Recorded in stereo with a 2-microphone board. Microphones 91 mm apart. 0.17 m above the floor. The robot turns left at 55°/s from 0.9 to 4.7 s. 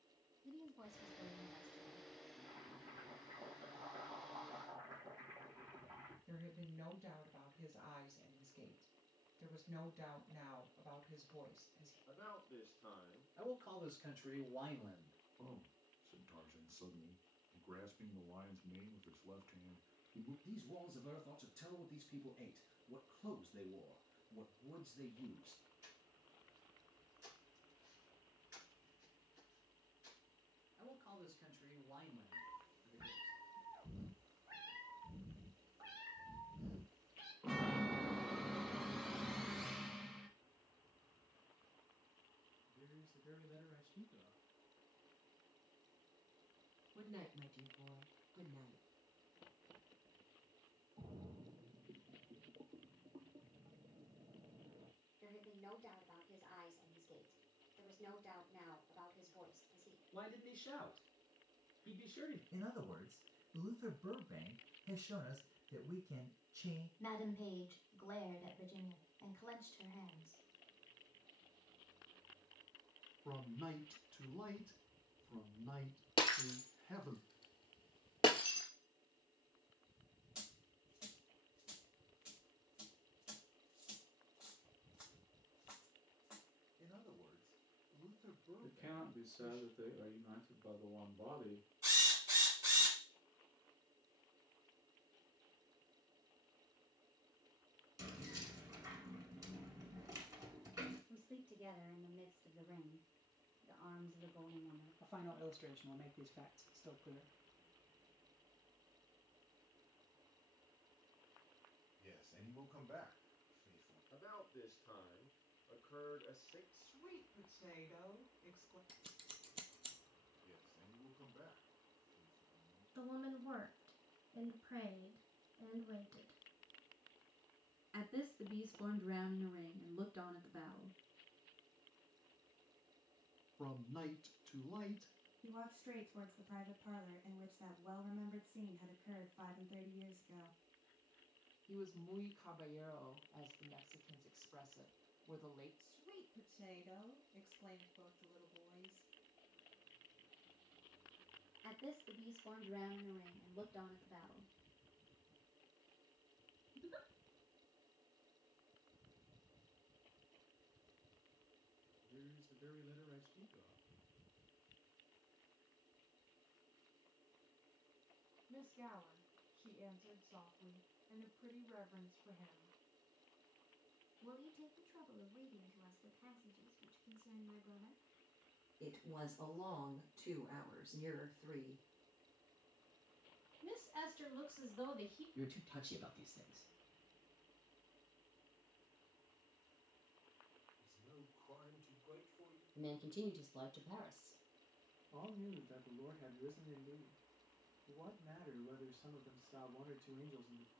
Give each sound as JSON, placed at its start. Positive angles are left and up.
{"t": 0.4, "sound": "a woman speaking", "side_deg": 0, "distance_m": 1.1}
{"t": 2.4, "sound": "boiling", "azimuth_deg": -10, "distance_m": 2.5}
{"t": 6.3, "sound": "a woman speaking", "side_deg": -30, "distance_m": 3.5}
{"t": 12.1, "sound": "a man speaking", "side_deg": 25, "distance_m": 1.1}
{"t": 13.4, "sound": "a man speaking", "side_deg": -30, "distance_m": 2.5}
{"t": 15.4, "sound": "a man speaking", "side_deg": -35, "distance_m": 1.3}
{"t": 20.4, "sound": "a man speaking", "side_deg": 10, "distance_m": 2.5}
{"t": 25.8, "sound": "breathing", "side_deg": -30, "distance_m": 2.5}
{"t": 30.8, "sound": "a man speaking", "side_deg": -30, "distance_m": 2.0}
{"t": 32.3, "sound": "a cat meowing", "side_deg": -35, "distance_m": 3.0}
{"t": 37.4, "sound": "a chime", "side_deg": -5, "distance_m": 1.4}
{"t": 42.7, "sound": "a man speaking", "side_deg": 10, "distance_m": 3.0}
{"t": 47.0, "sound": "a woman speaking", "side_deg": -45, "distance_m": 1.9}
{"t": 51.0, "sound": "a splash", "side_deg": -60, "distance_m": 0.5}
{"t": 55.2, "sound": "a woman speaking", "side_deg": -15, "distance_m": 3.5}
{"t": 60.1, "sound": "a man speaking", "side_deg": 15, "distance_m": 1.7}
{"t": 62.5, "sound": "a man speaking", "side_deg": -40, "distance_m": 1.7}
{"t": 67.0, "sound": "a woman speaking", "side_deg": 25, "distance_m": 1.4}
{"t": 73.2, "sound": "a man speaking", "side_deg": -15, "distance_m": 1.2}
{"t": 76.2, "sound": "breaking glass", "side_deg": 75, "distance_m": 0.9}
{"t": 80.3, "sound": "a dropped coin", "side_deg": -10, "distance_m": 2.5}
{"t": 86.8, "sound": "a man speaking", "side_deg": -40, "distance_m": 1.9}
{"t": 88.6, "sound": "a man speaking", "side_deg": -35, "distance_m": 2.0}
{"t": 91.8, "sound": "a drill", "side_deg": -35, "distance_m": 2.0}
{"t": 98.0, "sound": "keys jangling", "side_deg": -45, "distance_m": 1.1}
{"t": 101.1, "sound": "a woman speaking", "side_deg": -20, "distance_m": 3.0}
{"t": 105.0, "sound": "a man speaking", "side_deg": 0, "distance_m": 3.0}
{"t": 112.0, "sound": "a man speaking", "side_deg": -5, "distance_m": 3.5}
{"t": 114.1, "sound": "a man speaking", "side_deg": 35, "distance_m": 1.2}
{"t": 116.7, "sound": "a woman speaking", "side_deg": 20, "distance_m": 1.6}
{"t": 118.9, "sound": "scissors", "side_deg": -80, "distance_m": 0.7}
{"t": 120.4, "sound": "a man speaking", "side_deg": -20, "distance_m": 3.0}
{"t": 123.0, "sound": "a woman speaking", "side_deg": -40, "distance_m": 1.8}
{"t": 127.9, "sound": "a woman speaking", "side_deg": -25, "distance_m": 1.4}
{"t": 133.6, "sound": "a man speaking", "side_deg": 5, "distance_m": 1.1}
{"t": 135.4, "sound": "a woman speaking", "side_deg": -20, "distance_m": 1.9}
{"t": 141.7, "sound": "a woman speaking", "side_deg": 0, "distance_m": 1.7}
{"t": 145.8, "sound": "a woman speaking", "side_deg": 5, "distance_m": 3.0}
{"t": 151.6, "sound": "a woman speaking", "side_deg": -10, "distance_m": 2.5}
{"t": 156.8, "sound": "a giggle", "side_deg": -15, "distance_m": 1.5}
{"t": 162.0, "sound": "a man speaking", "side_deg": -30, "distance_m": 1.6}
{"t": 168.5, "sound": "a woman speaking", "side_deg": -20, "distance_m": 1.2}
{"t": 174.2, "sound": "a woman speaking", "side_deg": -25, "distance_m": 2.0}
{"t": 178.8, "sound": "a woman speaking", "side_deg": -25, "distance_m": 2.5}
{"t": 183.6, "sound": "a woman speaking", "side_deg": -20, "distance_m": 1.7}
{"t": 185.3, "sound": "a man speaking", "side_deg": -20, "distance_m": 1.9}
{"t": 190.8, "sound": "a man speaking", "side_deg": -20, "distance_m": 3.5}
{"t": 192.8, "sound": "a woman speaking", "side_deg": -40, "distance_m": 3.0}
{"t": 195.1, "sound": "a man speaking", "side_deg": -25, "distance_m": 2.5}